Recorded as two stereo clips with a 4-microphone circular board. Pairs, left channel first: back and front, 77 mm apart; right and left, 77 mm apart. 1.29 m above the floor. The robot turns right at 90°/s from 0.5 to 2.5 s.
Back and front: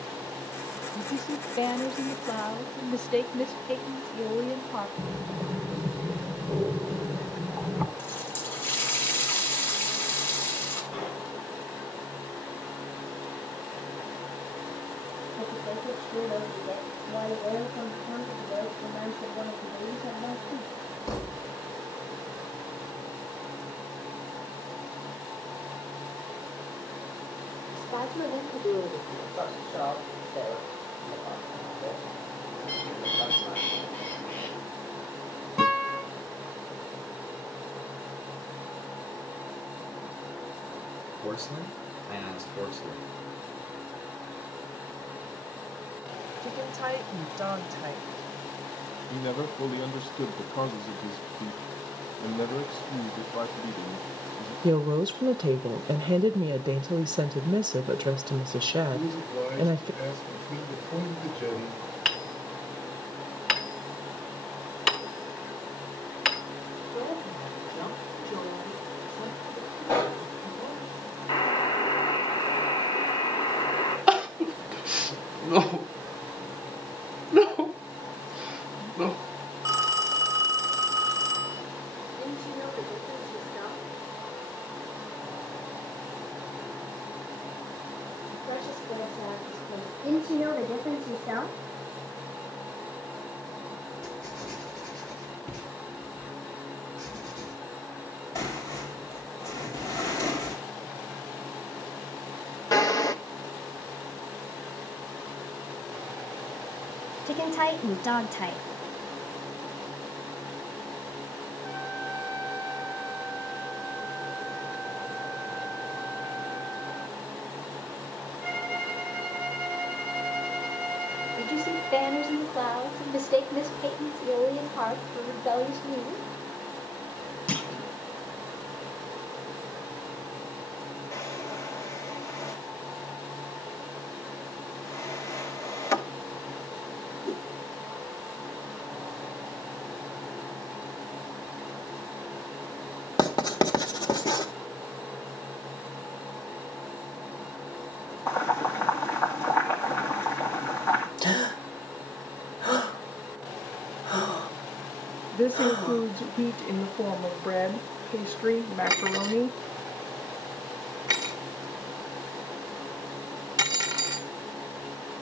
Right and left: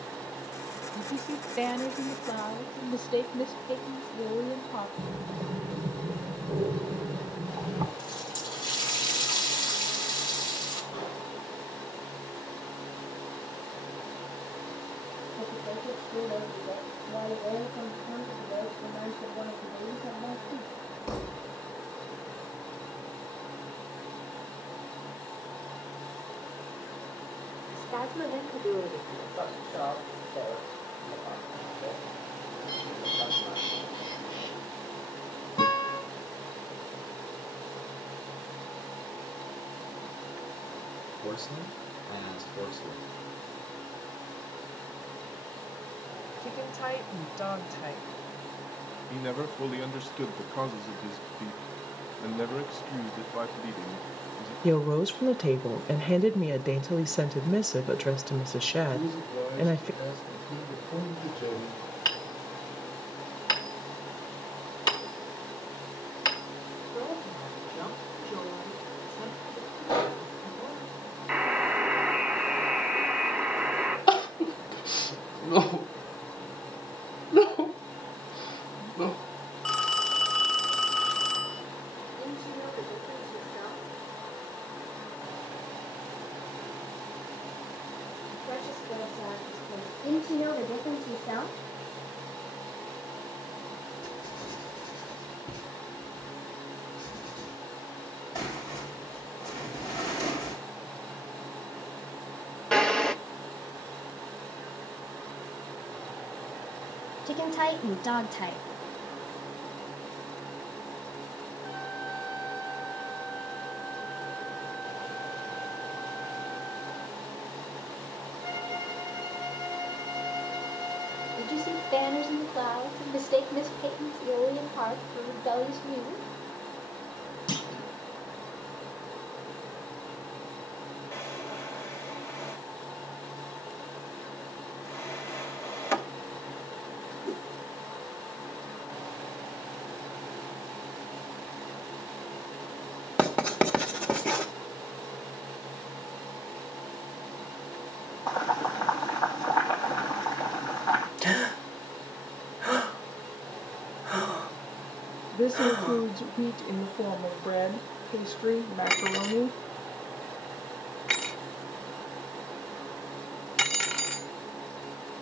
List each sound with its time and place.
0.9 s a woman speaking: 120° left, 0.9 m; by 4.9 s 100° right, 0.9 m
5.0 s breathing: 70° left, 0.8 m
8.0 s a running tap: 120° right, 1.8 m
10.9 s knocking: 80° right, 6.5 m
15.4 s a woman speaking: 115° right, 7 m
21.1 s a thud: 135° right, 6 m
27.7 s a woman speaking: 155° right, 4 m
29.1 s a man speaking: 115° right, 4 m
32.6 s a bird: 110° right, 2.0 m
35.6 s a guitar: 90° right, 6.5 m
41.2 s a man speaking: 70° right, 3 m
46.4 s a woman speaking: 45° right, 1.0 m
49.1 s a man speaking: straight behind, 0.8 m
54.6 s a woman speaking: 5° right, 0.6 m
58.9 s a man speaking: 95° right, 5.5 m
62.0 s hammering: 95° right, 1.4 m
66.9 s a woman speaking: 150° right, 5 m
69.9 s knocking: 110° right, 7.5 m
71.3 s a buzzer: 175° left, 2 m
74.1 s crying: 75° right, 1.2 m
79.7 s a phone ringing: 10° right, 0.6 m
82.2 s a woman speaking: 105° right, 3.5 m
88.3 s a woman speaking: 125° right, 4.5 m
90.0 s a woman speaking: 70° right, 2 m
94.0 s writing: 100° right, 5 m
98.3 s tearing paper: 125° right, 6 m
102.7 s a drawer: 170° right, 0.6 m
107.2 s a woman speaking: 120° right, 1.5 m
111.6 s a trumpet: 115° right, 7 m
118.4 s a violin: 75° right, 5.5 m
121.4 s a woman speaking: 115° right, 3.5 m
127.5 s a clunk: 105° right, 1.4 m
131.1 s a drawer: 140° right, 1.0 m
137.2 s a whoosh: 150° right, 1.3 m
143.2 s writing: 165° right, 1.6 m
148.3 s boiling: 120° right, 2 m
151.2 s a gasp: 170° right, 2.5 m
155.3 s a woman speaking: 115° right, 1.6 m
158.9 s cutlery clinking: 10° right, 0.8 m